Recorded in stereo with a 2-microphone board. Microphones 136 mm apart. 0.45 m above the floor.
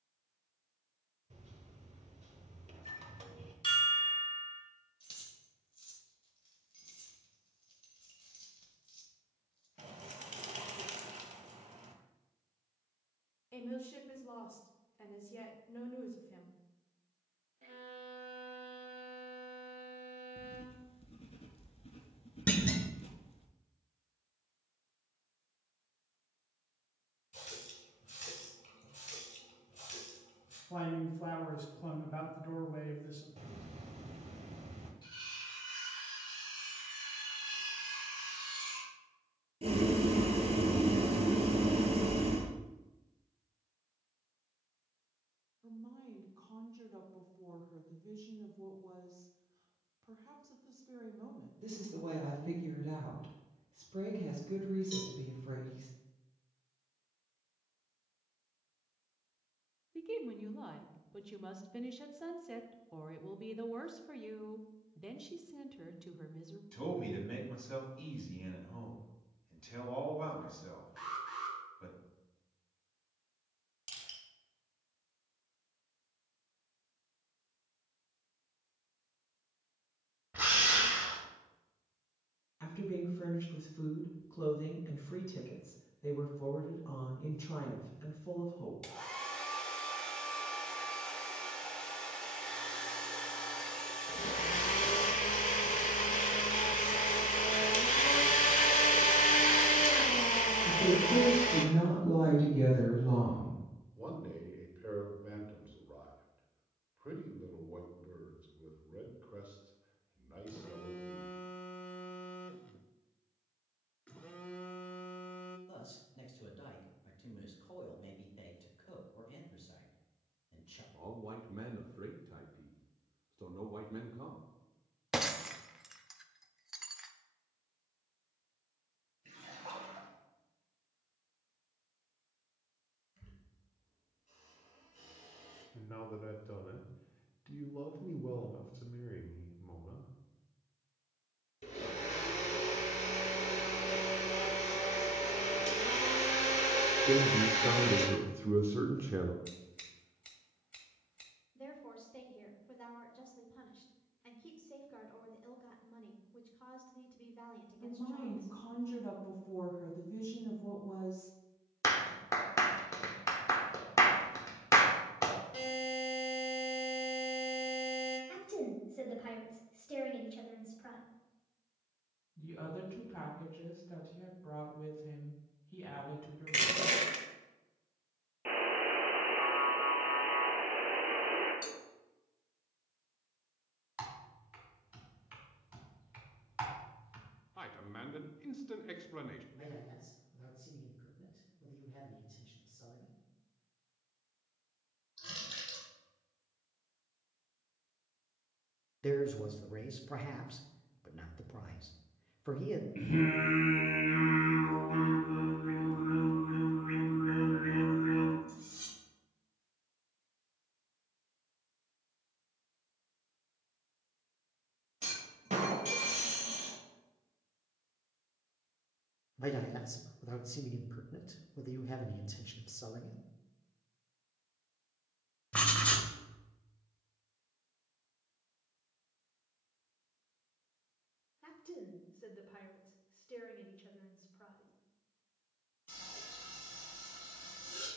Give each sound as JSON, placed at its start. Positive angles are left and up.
{"t": 1.3, "sound": "a microwave", "side_deg": -55, "distance_m": 1.2}
{"t": 3.6, "sound": "a chime", "side_deg": 40, "distance_m": 2.0}
{"t": 5.0, "sound": "keys jangling", "side_deg": 40, "distance_m": 1.6}
{"t": 9.8, "sound": "a bird", "side_deg": -60, "distance_m": 0.9}
{"t": 13.5, "sound": "a woman speaking", "side_deg": 15, "distance_m": 1.4}
{"t": 17.6, "sound": "a violin", "side_deg": -70, "distance_m": 1.2}
{"t": 20.4, "sound": "writing", "side_deg": 50, "distance_m": 1.0}
{"t": 22.5, "sound": "a clunk", "side_deg": 10, "distance_m": 0.6}
{"t": 27.3, "sound": "a running tap", "side_deg": 60, "distance_m": 2.5}
{"t": 30.7, "sound": "a man speaking", "side_deg": 15, "distance_m": 3.5}
{"t": 33.4, "sound": "a hiss", "side_deg": -55, "distance_m": 1.0}
{"t": 35.0, "sound": "cutlery clinking", "side_deg": 35, "distance_m": 3.0}
{"t": 39.6, "sound": "boiling", "side_deg": -50, "distance_m": 1.3}
{"t": 45.6, "sound": "a woman speaking", "side_deg": -25, "distance_m": 1.2}
{"t": 51.6, "sound": "a woman speaking", "side_deg": -50, "distance_m": 1.5}
{"t": 54.9, "sound": "a cowbell", "side_deg": 5, "distance_m": 4.0}
{"t": 60.0, "sound": "a woman speaking", "side_deg": -5, "distance_m": 0.7}
{"t": 66.7, "sound": "a man speaking", "side_deg": 5, "distance_m": 3.5}
{"t": 71.0, "sound": "an alarm", "side_deg": 0, "distance_m": 3.5}
{"t": 73.9, "sound": "crushing", "side_deg": -65, "distance_m": 3.0}
{"t": 80.3, "sound": "a drill", "side_deg": -10, "distance_m": 1.7}
{"t": 82.6, "sound": "a woman speaking", "side_deg": 20, "distance_m": 3.0}
{"t": 88.8, "sound": "a hair dryer", "side_deg": 5, "distance_m": 1.2}
{"t": 94.1, "sound": "a blender", "side_deg": 75, "distance_m": 0.8}
{"t": 100.7, "sound": "a woman speaking", "side_deg": -10, "distance_m": 2.5}
{"t": 104.0, "sound": "a man speaking", "side_deg": -10, "distance_m": 2.0}
{"t": 110.5, "sound": "a phone buzzing", "side_deg": 10, "distance_m": 0.6}
{"t": 115.7, "sound": "a man speaking", "side_deg": 45, "distance_m": 1.8}
{"t": 120.9, "sound": "a man speaking", "side_deg": -30, "distance_m": 0.8}
{"t": 125.1, "sound": "breaking glass", "side_deg": -5, "distance_m": 0.6}
{"t": 129.2, "sound": "a splash", "side_deg": -65, "distance_m": 1.6}
{"t": 133.2, "sound": "a squeak", "side_deg": 55, "distance_m": 3.0}
{"t": 135.7, "sound": "a man speaking", "side_deg": 15, "distance_m": 0.9}
{"t": 141.6, "sound": "a blender", "side_deg": 60, "distance_m": 2.0}
{"t": 147.1, "sound": "a man speaking", "side_deg": -20, "distance_m": 0.8}
{"t": 149.4, "sound": "scissors", "side_deg": 10, "distance_m": 1.4}
{"t": 151.6, "sound": "a woman speaking", "side_deg": 10, "distance_m": 1.2}
{"t": 157.8, "sound": "a woman speaking", "side_deg": 20, "distance_m": 3.5}
{"t": 161.8, "sound": "a clap", "side_deg": 20, "distance_m": 0.9}
{"t": 165.5, "sound": "a buzzer", "side_deg": 40, "distance_m": 1.8}
{"t": 168.3, "sound": "a woman speaking", "side_deg": 5, "distance_m": 3.0}
{"t": 172.4, "sound": "a woman speaking", "side_deg": 15, "distance_m": 3.5}
{"t": 176.5, "sound": "crushing", "side_deg": -60, "distance_m": 1.1}
{"t": 178.4, "sound": "a buzzer", "side_deg": -15, "distance_m": 2.5}
{"t": 181.6, "sound": "a cowbell", "side_deg": 70, "distance_m": 0.7}
{"t": 184.0, "sound": "typing on a keyboard", "side_deg": -10, "distance_m": 2.5}
{"t": 187.6, "sound": "a man speaking", "side_deg": 5, "distance_m": 0.8}
{"t": 189.5, "sound": "a man speaking", "side_deg": 5, "distance_m": 4.0}
{"t": 195.2, "sound": "crushing", "side_deg": 40, "distance_m": 3.0}
{"t": 199.0, "sound": "a man speaking", "side_deg": 5, "distance_m": 0.9}
{"t": 202.9, "sound": "singing", "side_deg": 65, "distance_m": 2.0}
{"t": 208.5, "sound": "cutlery clinking", "side_deg": 25, "distance_m": 4.0}
{"t": 215.0, "sound": "a clunk", "side_deg": -65, "distance_m": 1.8}
{"t": 219.4, "sound": "a man speaking", "side_deg": 20, "distance_m": 1.0}
{"t": 225.5, "sound": "writing", "side_deg": 10, "distance_m": 1.0}
{"t": 231.4, "sound": "a woman speaking", "side_deg": 10, "distance_m": 1.4}
{"t": 235.9, "sound": "frying", "side_deg": 15, "distance_m": 3.5}